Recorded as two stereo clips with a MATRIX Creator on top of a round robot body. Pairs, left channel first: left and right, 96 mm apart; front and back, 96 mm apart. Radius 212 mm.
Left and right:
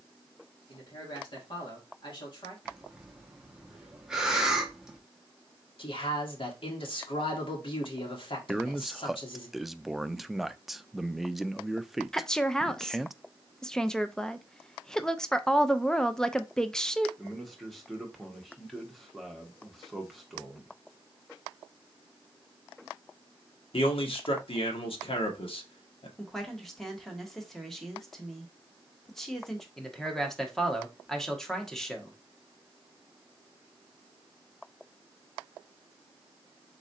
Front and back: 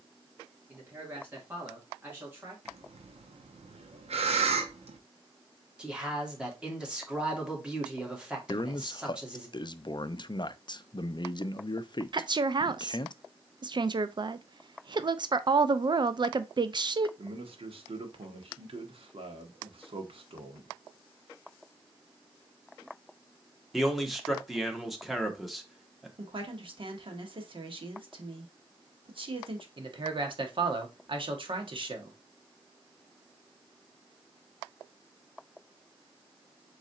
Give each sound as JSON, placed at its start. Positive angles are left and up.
{"t": 0.7, "sound": "a man speaking", "azimuth_deg": 115, "distance_m": 2.5}
{"t": 2.6, "sound": "breathing", "azimuth_deg": -175, "distance_m": 0.7}
{"t": 5.8, "sound": "a man speaking", "azimuth_deg": 100, "distance_m": 2.0}
{"t": 8.5, "sound": "a man speaking", "azimuth_deg": -5, "distance_m": 0.6}
{"t": 12.1, "sound": "a woman speaking", "azimuth_deg": 170, "distance_m": 0.6}
{"t": 17.2, "sound": "a man speaking", "azimuth_deg": 180, "distance_m": 1.4}
{"t": 23.7, "sound": "a man speaking", "azimuth_deg": 90, "distance_m": 1.4}
{"t": 26.2, "sound": "a woman speaking", "azimuth_deg": 175, "distance_m": 1.6}
{"t": 29.8, "sound": "a man speaking", "azimuth_deg": 175, "distance_m": 1.4}